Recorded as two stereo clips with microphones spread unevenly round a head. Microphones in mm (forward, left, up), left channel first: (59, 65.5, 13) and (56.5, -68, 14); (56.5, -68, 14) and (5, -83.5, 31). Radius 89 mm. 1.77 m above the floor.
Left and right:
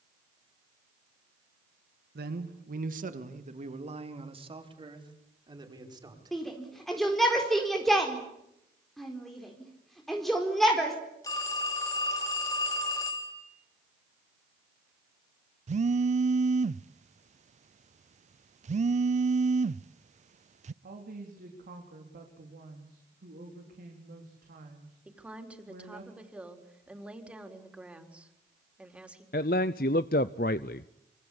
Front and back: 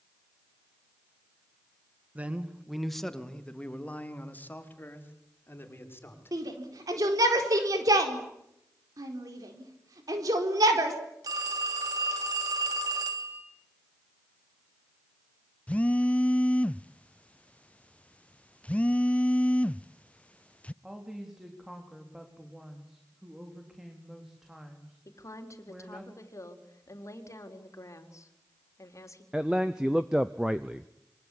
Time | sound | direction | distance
2.1 | a man speaking | 105° right | 1.9 m
6.3 | a shout | straight behind | 4 m
11.2 | a phone ringing | 160° left | 3 m
15.7 | a phone buzzing | 55° right | 0.6 m
20.8 | a woman speaking | 85° right | 4 m
25.1 | a woman speaking | 10° right | 4.5 m
29.3 | a man speaking | 120° left | 0.5 m